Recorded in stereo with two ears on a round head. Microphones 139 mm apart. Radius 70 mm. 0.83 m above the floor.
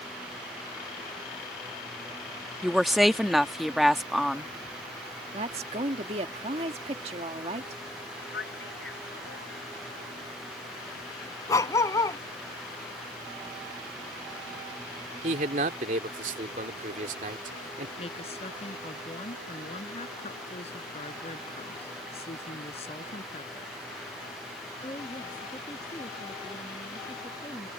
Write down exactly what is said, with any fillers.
You were safe enough, he rasped on. That's going to be a prize picture, all right. He had not been able to sleep on the previous night. And make a stuffing of one and one half cupfuls of fried breadcrumbs, seasoned with salt and pepper. Oh yes, but they too for the one and a half of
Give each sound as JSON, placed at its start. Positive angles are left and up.
{"t": 2.6, "sound": "a woman speaking", "side_deg": 0}
{"t": 5.3, "sound": "a woman speaking", "side_deg": -40}
{"t": 8.2, "sound": "a man speaking", "side_deg": 85}
{"t": 11.5, "sound": "a dog barking", "side_deg": 20}
{"t": 15.2, "sound": "a man speaking", "side_deg": -50}
{"t": 18.0, "sound": "a woman speaking", "side_deg": 40}
{"t": 24.8, "sound": "a woman speaking", "side_deg": 25}